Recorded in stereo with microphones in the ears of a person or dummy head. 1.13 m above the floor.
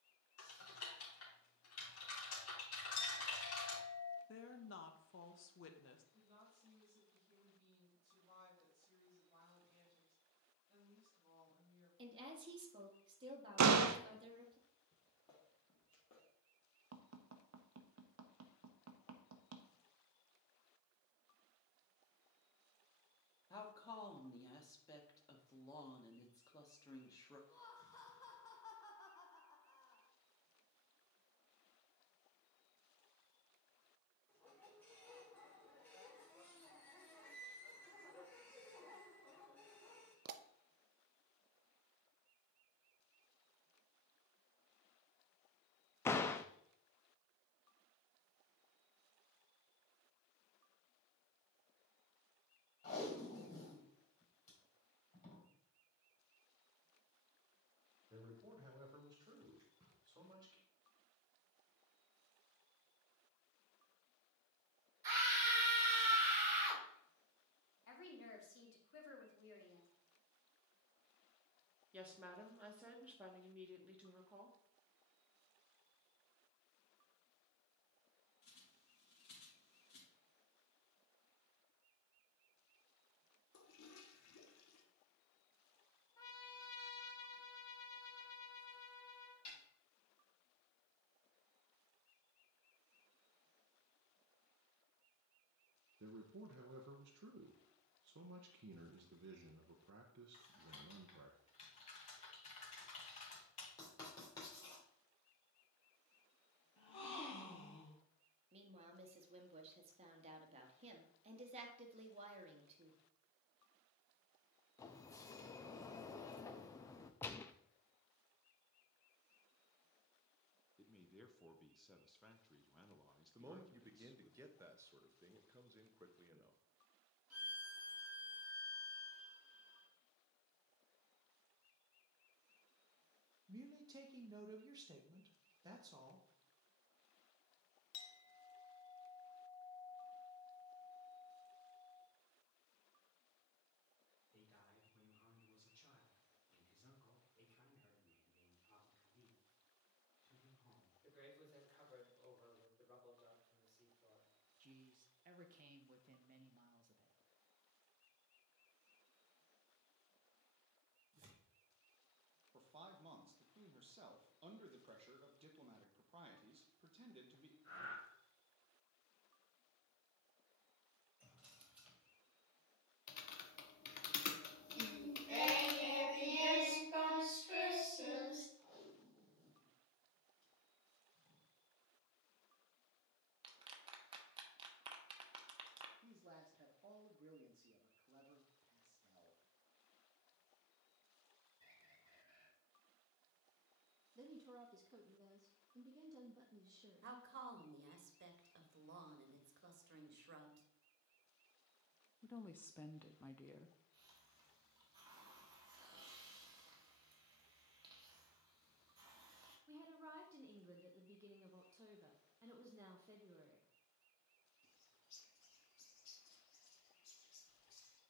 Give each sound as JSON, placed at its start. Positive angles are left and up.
{"t": 0.4, "sound": "typing on a keyboard", "side_deg": 75, "distance_m": 3.0}
{"t": 3.0, "sound": "a clink", "side_deg": 75, "distance_m": 2.0}
{"t": 4.3, "sound": "a woman speaking", "side_deg": 60, "distance_m": 1.2}
{"t": 6.1, "sound": "a woman speaking", "side_deg": -15, "distance_m": 5.0}
{"t": 12.0, "sound": "a woman speaking", "side_deg": -25, "distance_m": 1.8}
{"t": 13.6, "sound": "a door slam", "side_deg": -80, "distance_m": 0.7}
{"t": 14.9, "sound": "footsteps", "side_deg": 15, "distance_m": 2.5}
{"t": 16.9, "sound": "tapping", "side_deg": -65, "distance_m": 0.8}
{"t": 23.5, "sound": "a woman speaking", "side_deg": 20, "distance_m": 1.5}
{"t": 27.5, "sound": "laughter", "side_deg": 20, "distance_m": 1.7}
{"t": 34.3, "sound": "a squeak", "side_deg": 10, "distance_m": 1.5}
{"t": 40.2, "sound": "a pop", "side_deg": -55, "distance_m": 0.5}
{"t": 46.0, "sound": "a door slam", "side_deg": 15, "distance_m": 0.5}
{"t": 52.8, "sound": "tape being pulled", "side_deg": 40, "distance_m": 4.0}
{"t": 58.1, "sound": "a man speaking", "side_deg": -20, "distance_m": 2.5}
{"t": 59.6, "sound": "a splash", "side_deg": -20, "distance_m": 5.0}
{"t": 65.0, "sound": "a scream", "side_deg": -15, "distance_m": 3.5}
{"t": 67.9, "sound": "a woman speaking", "side_deg": 60, "distance_m": 2.0}
{"t": 71.9, "sound": "a woman speaking", "side_deg": -5, "distance_m": 1.8}
{"t": 78.4, "sound": "a bird", "side_deg": 55, "distance_m": 2.5}
{"t": 83.5, "sound": "a toilet flushing", "side_deg": 75, "distance_m": 1.3}
{"t": 86.2, "sound": "a trumpet", "side_deg": 20, "distance_m": 1.4}
{"t": 89.5, "sound": "a snare drum", "side_deg": 30, "distance_m": 4.0}
{"t": 96.0, "sound": "a man speaking", "side_deg": -50, "distance_m": 0.7}
{"t": 100.3, "sound": "typing on a keyboard", "side_deg": 40, "distance_m": 2.0}
{"t": 103.8, "sound": "writing", "side_deg": 20, "distance_m": 3.0}
{"t": 106.8, "sound": "a gasp", "side_deg": 30, "distance_m": 1.6}
{"t": 108.5, "sound": "a woman speaking", "side_deg": -35, "distance_m": 1.5}
{"t": 114.8, "sound": "a sliding door", "side_deg": 15, "distance_m": 0.6}
{"t": 117.2, "sound": "a gunshot", "side_deg": 10, "distance_m": 0.5}
{"t": 120.8, "sound": "a man speaking", "side_deg": 0, "distance_m": 0.7}
{"t": 123.3, "sound": "a man speaking", "side_deg": -15, "distance_m": 0.9}
{"t": 127.3, "sound": "a violin", "side_deg": -10, "distance_m": 2.5}
{"t": 133.5, "sound": "a man speaking", "side_deg": -20, "distance_m": 1.2}
{"t": 137.9, "sound": "a clink", "side_deg": 35, "distance_m": 0.7}
{"t": 144.3, "sound": "a man speaking", "side_deg": 10, "distance_m": 4.0}
{"t": 151.0, "sound": "a man speaking", "side_deg": 0, "distance_m": 5.0}
{"t": 154.6, "sound": "a man speaking", "side_deg": -35, "distance_m": 0.9}
{"t": 161.1, "sound": "tearing paper", "side_deg": -35, "distance_m": 1.8}
{"t": 162.5, "sound": "a man speaking", "side_deg": -25, "distance_m": 0.9}
{"t": 167.6, "sound": "breathing", "side_deg": 20, "distance_m": 3.0}
{"t": 171.2, "sound": "a drawer", "side_deg": -5, "distance_m": 1.7}
{"t": 173.1, "sound": "typing on a keyboard", "side_deg": 45, "distance_m": 1.0}
{"t": 174.7, "sound": "singing", "side_deg": -10, "distance_m": 5.0}
{"t": 178.6, "sound": "tape being pulled", "side_deg": 5, "distance_m": 4.5}
{"t": 183.4, "sound": "a clap", "side_deg": -30, "distance_m": 1.0}
{"t": 186.0, "sound": "a man speaking", "side_deg": -40, "distance_m": 1.1}
{"t": 191.6, "sound": "a bird", "side_deg": -25, "distance_m": 5.0}
{"t": 194.2, "sound": "a woman speaking", "side_deg": -15, "distance_m": 1.2}
{"t": 197.0, "sound": "a woman speaking", "side_deg": -55, "distance_m": 1.3}
{"t": 202.2, "sound": "a woman speaking", "side_deg": 10, "distance_m": 0.5}
{"t": 203.9, "sound": "a hiss", "side_deg": -20, "distance_m": 1.6}
{"t": 209.7, "sound": "a woman speaking", "side_deg": -15, "distance_m": 0.8}
{"t": 214.6, "sound": "a bird", "side_deg": 65, "distance_m": 2.5}